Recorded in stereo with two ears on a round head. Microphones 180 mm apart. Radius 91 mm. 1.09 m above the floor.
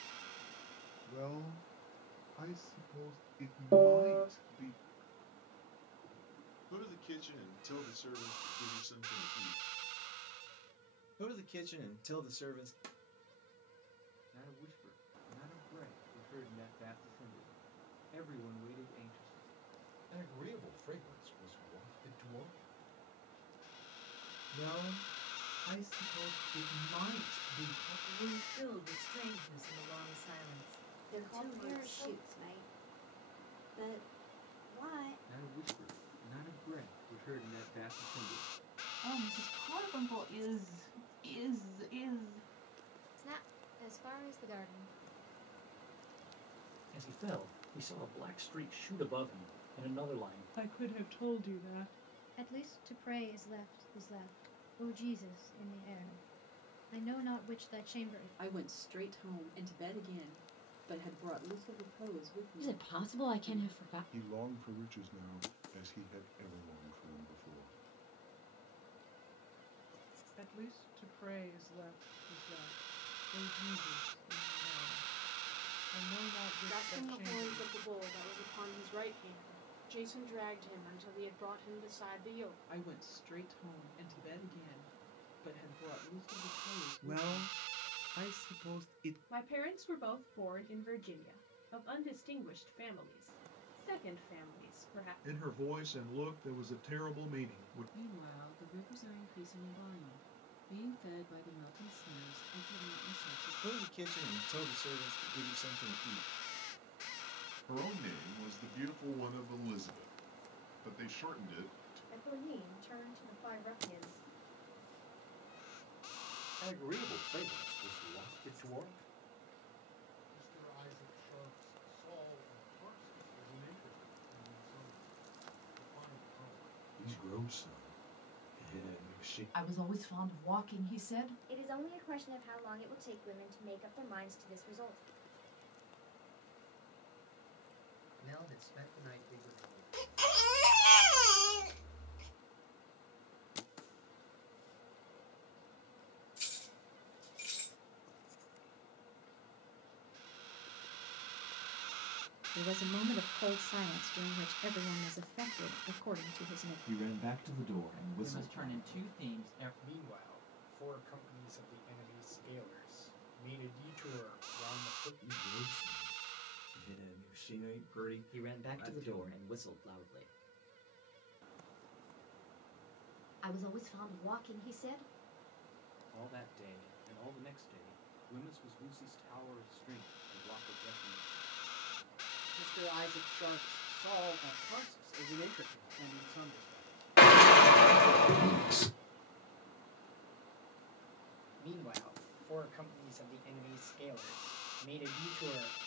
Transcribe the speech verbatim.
Well, I suppose it might be. Go to the kitchen and tell the servants to give you something to eat. Go to the kitchen and tell the servants. Not a whisper, not a breath was heard in that vast assembly. Everyone waited anxiously. An agreeable fragrance was wafted to all. Well, I suppose it might be. The room filled with strangeness in the long silence. They're called parachutes, mate. But why? Not a whisper, not a breath was heard in that vast assembly. Oh, Missus Carbuncle is, is, is... Snap, as far as the garden. As he fell, he saw a black streak shoot above him, and another line. I could have told you that. At least to pray is left, is left. O Jesus, in the air. I know not which thy chamber is. I went straight home and to bed again, but had brought little repose with me. Is it possible I can have forgotten? He longed for riches now, as he had ever longed for them before. At least to pray is left, is left. O Jesus, in the air. I know not which Grasping the horns of the bull that was upon his right hand, Jason dragged him until he had brought him beside the yoke. I went straight home and to bed again, but had brought little repose. Well, I suppose it... My parents were both born in Virginia, of undistinguished families. Second families, perhaps. In her voice and look there was a terrible meaning. What... Meanwhile, the rivers are increasing in volume, being fed by the melting snows as the mountain sources. Go to the kitchen and tell the servants to give you something to eat. Her own name was the beautiful one of Elizabeth, but they shortened it to... Eponine turned to the five ruffians. An agreeable fragrance was wafted toward them. Mister Isaac Sharp's Saul of Tarsus was an interesting and some fine fellow. He's grown some. Yeah, she... I was always fond of walking, he said. It is only a question of how long it will take women to make up their minds to this result. Nell had spent the night vigorously. There was a moment of cold silence during which everyone was affected according to his nickname. He ran back to the door and whistled. We must turn in two themes. Meanwhile, four companies of the enemy's scalers made a detour round the foot. He's grown some. Yeah, she ain't pretty. He ran back to the door and whistled loudly. I was always fond of walking, he said. All that day, and all the next day, Wemyss was Lucy's tower of strength and block of reformation. Mister Isaac Sharp's Saul of Tarsus is an interesting and in some respects. Meanwhile, four companies of the enemy's scalers made a detour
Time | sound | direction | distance
1.1 | a man speaking | 25° left (ahead or behind) | 1.2 m
3.7 | a piano | 30° right (ahead or behind) | 0.6 m
6.7 | a man speaking | 75° left (ahead or behind) | 0.9 m
11.2 | a man speaking | 45° left (ahead or behind) | 0.8 m
12.8 | a snare drum | 45° right (ahead or behind) | 0.6 m
14.3 | a man speaking | 5° left (ahead or behind) | 0.7 m
20.1 | a man speaking | 25° right (ahead or behind) | 1.1 m
24.5 | a man speaking | 65° left (ahead or behind) | 1.1 m
28.1 | a woman speaking | 20° left (ahead or behind) | 1.3 m
31.1 | a woman speaking | 25° right (ahead or behind) | 1.1 m
35.3 | a man speaking | 65° left (ahead or behind) | 1.4 m
39.0 | a woman speaking | 5° left (ahead or behind) | 1.3 m
43.2 | a woman speaking | 15° right (ahead or behind) | 0.5 m
46.9 | a man speaking | 10° right (ahead or behind) | 0.9 m
50.6 | a woman speaking | 40° left (ahead or behind) | 0.6 m
52.4 | a woman speaking | 40° left (ahead or behind) | 0.7 m
58.4 | a woman speaking | 20° right (ahead or behind) | 0.8 m
62.6 | a woman speaking | 25° left (ahead or behind) | 0.8 m
64.1 | a man speaking | 35° right (ahead or behind) | 0.6 m
70.4 | a woman speaking | 5° left (ahead or behind) | 0.6 m
76.7 | a woman speaking | 20° right (ahead or behind) | 0.8 m
82.7 | a woman speaking | 50° left (ahead or behind) | 0.9 m
87.0 | a man speaking | 45° right (ahead or behind) | 0.6 m
89.3 | a woman speaking | 55° left (ahead or behind) | 0.9 m
95.2 | a man speaking | 70° right (ahead or behind) | 0.9 m
97.9 | a woman speaking | 60° left (ahead or behind) | 1.2 m
103.6 | a man speaking | 5° left (ahead or behind) | 0.7 m
107.7 | a man speaking | 50° right (ahead or behind) | 0.9 m
112.1 | a woman speaking | 35° left (ahead or behind) | 1.2 m
116.6 | a man speaking | 20° left (ahead or behind) | 1.0 m
120.3 | a man speaking | 15° left (ahead or behind) | 1.4 m
127.0 | a man speaking | centre (ahead or behind) | 1.1 m
129.5 | a woman speaking | 75° left (ahead or behind) | 1.2 m
131.5 | a woman speaking | 20° right (ahead or behind) | 1.1 m
138.2 | a man speaking | 60° left (ahead or behind) | 1.3 m
139.9 | a baby crying | 45° left (ahead or behind) | 1.2 m
146.4 | keys jangling | 85° left | 1.2 m
152.6 | a woman speaking | 45° right (ahead or behind) | 0.6 m
156.9 | a man speaking | 15° right (ahead or behind) | 1.4 m
158.2 | a woman speaking | 25° left (ahead or behind) | 1.6 m
159.8 | a man speaking | 15° left (ahead or behind) | 1.2 m
165.2 | a man speaking | 55° left (ahead or behind) | 0.9 m
168.3 | a man speaking | 55° left (ahead or behind) | 1.1 m
173.4 | a woman speaking | 65° left (ahead or behind) | 1.3 m
176.1 | a man speaking | 5° left (ahead or behind) | 0.7 m
182.6 | a man speaking | 40° right (ahead or behind) | 0.9 m
187.2 | a drill | 55° left (ahead or behind) | 0.8 m
191.6 | a man speaking | 5° left (ahead or behind) | 1.2 m